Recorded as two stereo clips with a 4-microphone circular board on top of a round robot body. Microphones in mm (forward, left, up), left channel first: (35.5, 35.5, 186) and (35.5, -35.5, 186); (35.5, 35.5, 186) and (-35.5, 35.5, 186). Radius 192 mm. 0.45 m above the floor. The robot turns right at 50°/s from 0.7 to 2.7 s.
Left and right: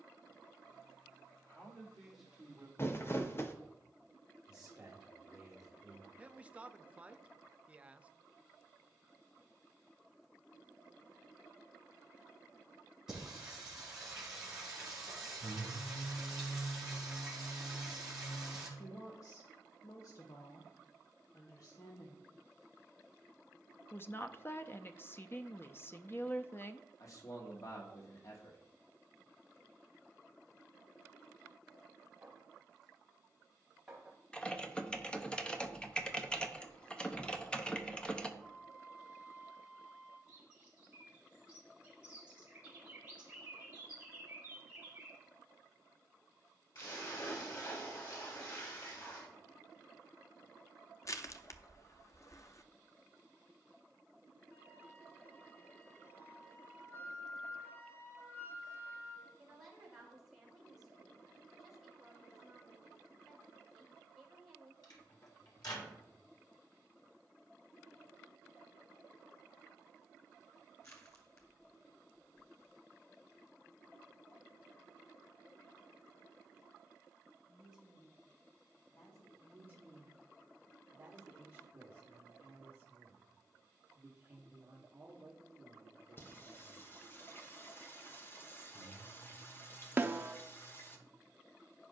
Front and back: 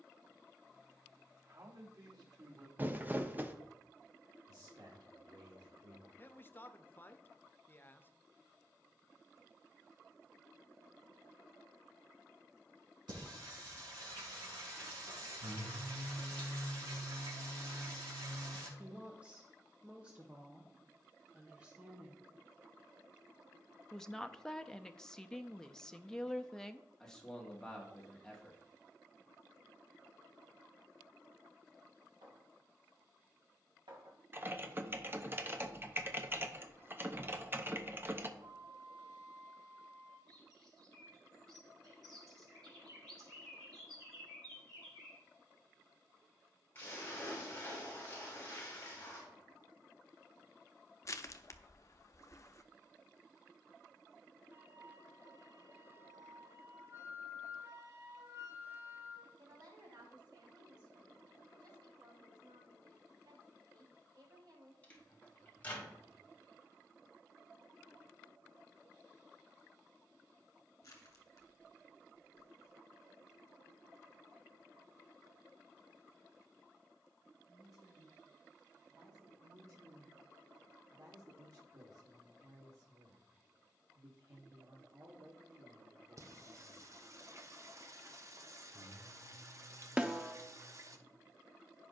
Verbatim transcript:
How did these two women... He spat in a rage of humor. Can't we stop and fight? He asked. He wants, most of all, understanding. Was not that an exceedingly singular thing? I swung about with an effort. That is the ancient ghost of an airless moon, who became beyond all right and wrong a voice of memory.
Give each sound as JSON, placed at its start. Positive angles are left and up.
{"t": 1.5, "sound": "a man speaking", "azimuth_deg": 150, "distance_m": 3.0}
{"t": 2.8, "sound": "crumpling", "azimuth_deg": 125, "distance_m": 1.0}
{"t": 4.5, "sound": "a man speaking", "azimuth_deg": -165, "distance_m": 1.8}
{"t": 6.2, "sound": "a man speaking", "azimuth_deg": -30, "distance_m": 0.8}
{"t": 13.1, "sound": "singing", "azimuth_deg": -170, "distance_m": 3.5}
{"t": 18.8, "sound": "a woman speaking", "azimuth_deg": 110, "distance_m": 1.5}
{"t": 23.9, "sound": "a woman speaking", "azimuth_deg": 75, "distance_m": 0.8}
{"t": 27.0, "sound": "a man speaking", "azimuth_deg": 80, "distance_m": 1.8}
{"t": 32.2, "sound": "a clink", "azimuth_deg": -170, "distance_m": 2.0}
{"t": 34.3, "sound": "typing on a keyboard", "azimuth_deg": 155, "distance_m": 1.0}
{"t": 38.4, "sound": "a flute", "azimuth_deg": 160, "distance_m": 4.0}
{"t": 40.3, "sound": "a bird", "azimuth_deg": -155, "distance_m": 5.0}
{"t": 46.8, "sound": "a splash", "azimuth_deg": 65, "distance_m": 5.0}
{"t": 51.0, "sound": "crushing", "azimuth_deg": 50, "distance_m": 0.7}
{"t": 54.5, "sound": "a flute", "azimuth_deg": 135, "distance_m": 2.5}
{"t": 59.4, "sound": "a woman speaking", "azimuth_deg": -175, "distance_m": 4.5}
{"t": 64.8, "sound": "a microwave", "azimuth_deg": 70, "distance_m": 3.0}
{"t": 70.8, "sound": "crushing", "azimuth_deg": 45, "distance_m": 2.0}
{"t": 77.5, "sound": "a man speaking", "azimuth_deg": 90, "distance_m": 5.0}
{"t": 79.4, "sound": "a man speaking", "azimuth_deg": -150, "distance_m": 1.6}
{"t": 86.2, "sound": "singing", "azimuth_deg": 145, "distance_m": 1.2}
{"t": 90.0, "sound": "a snare drum", "azimuth_deg": -120, "distance_m": 1.0}